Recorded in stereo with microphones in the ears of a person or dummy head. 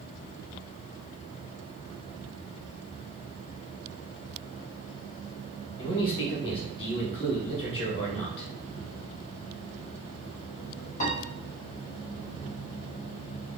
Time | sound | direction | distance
5.8 | a man speaking | 30° left (ahead or behind) | 1.4 m
11.0 | a piano | 45° left (ahead or behind) | 0.7 m